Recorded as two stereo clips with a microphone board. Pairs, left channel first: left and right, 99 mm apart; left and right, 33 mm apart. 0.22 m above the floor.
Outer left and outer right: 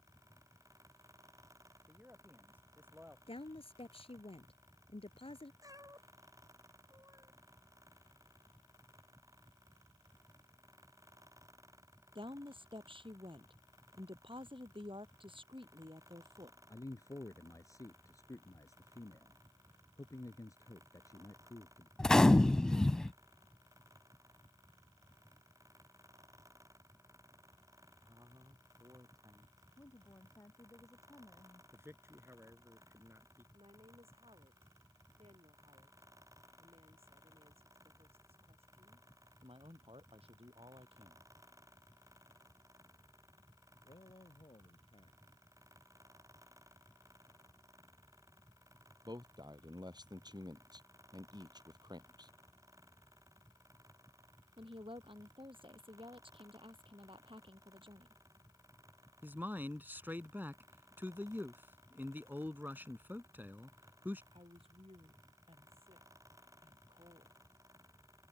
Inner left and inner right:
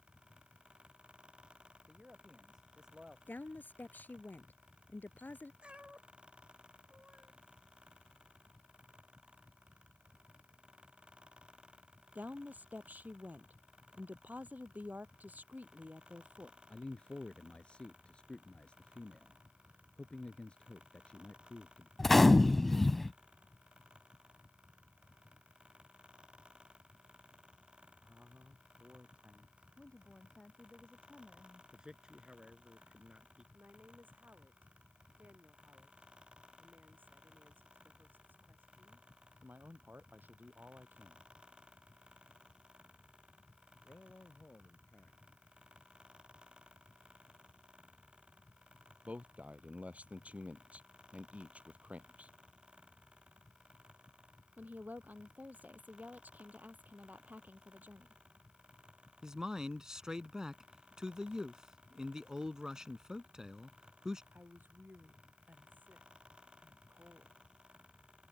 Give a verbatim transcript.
The Europeans, disloyal. Down the steps she went, and deposited... Down the steps she went, and deposited the ark discreetly at their foot. I leaned forward in my seat to scrutinize the female, hoping against hope that she might prove to be... Winterbourne fancied there was a tremor in him. The victory, however, could not be... My name is Howard, Daniel Howard, the man said in answer to the host's question. For my own part, I shall do all I can. Go along home and pack. Both died in less than two minutes, and each with cramps. When he awoke on Thursday, Sawelich came to ask him about packing for the journey. His mind strayed back to the youth in the old Russian folktale who... I was weary and sick and cold.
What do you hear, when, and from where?
1.9 s a man speaking: 20° right (ahead or behind)
3.3 s a woman speaking: 70° left (ahead or behind)
5.6 s a cat meowing: 35° right (ahead or behind)
12.2 s a woman speaking: 60° right (ahead or behind)
16.7 s a man speaking: 35° left (ahead or behind)
22.0 s a gunshot: 5° left (ahead or behind)
28.0 s a man speaking: 40° right (ahead or behind)
29.8 s a woman speaking: 30° left (ahead or behind)
31.7 s a man speaking: 25° right (ahead or behind)
33.5 s a woman speaking: 80° right
39.4 s a man speaking: 80° right
43.9 s a man speaking: 60° left (ahead or behind)
49.0 s a man speaking: 45° right (ahead or behind)
54.6 s a woman speaking: 65° right (ahead or behind)
59.2 s a man speaking: 20° right (ahead or behind)
64.3 s a woman speaking: 80° right